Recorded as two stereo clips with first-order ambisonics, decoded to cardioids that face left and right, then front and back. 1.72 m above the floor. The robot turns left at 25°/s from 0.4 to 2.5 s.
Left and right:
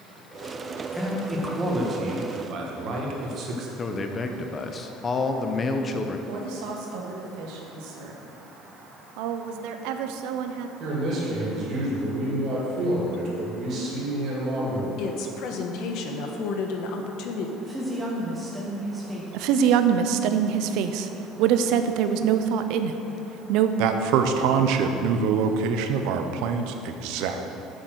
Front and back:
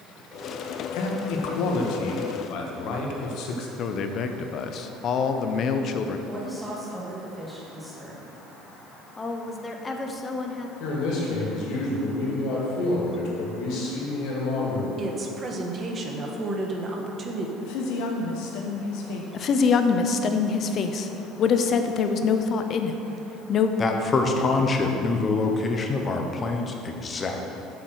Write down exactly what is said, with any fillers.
And equality by the right of succession. So they begged of us, all the male children. Pour the sauce over the fish and stir. Oh, was there ever so unhappy? Here in this case, usually we uh, feel like it. We see and long. Its presentation afforded an opportunity. A physiognomist studying his face. A physiognomist studying his face would have said that there was no thought in it. No. That first Han ship knew the location of our plans exactly.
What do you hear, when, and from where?
0.9 s a man speaking: 5° left, 1.4 m; by 3.7 s 35° right, 1.4 m
3.8 s a man speaking: 30° left, 0.6 m
6.3 s a woman speaking: 90° right, 1.8 m
9.2 s a woman speaking: 75° right, 0.7 m
10.8 s a man speaking: 35° right, 2.5 m
15.0 s a woman speaking: 120° left, 1.0 m
17.6 s a woman speaking: straight ahead, 0.9 m
19.3 s a woman speaking: 60° right, 0.6 m
23.8 s a man speaking: 70° right, 0.8 m